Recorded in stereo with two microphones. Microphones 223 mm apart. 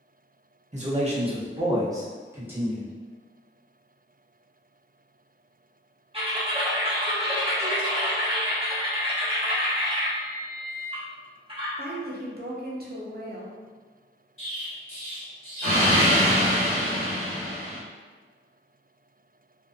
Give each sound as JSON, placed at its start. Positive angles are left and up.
{"t": 0.7, "sound": "a man speaking", "side_deg": -35, "distance_m": 0.5}
{"t": 6.1, "sound": "typing on a keyboard", "side_deg": -25, "distance_m": 1.0}
{"t": 11.8, "sound": "a woman speaking", "side_deg": -45, "distance_m": 0.6}
{"t": 14.4, "sound": "an explosion", "side_deg": 70, "distance_m": 1.2}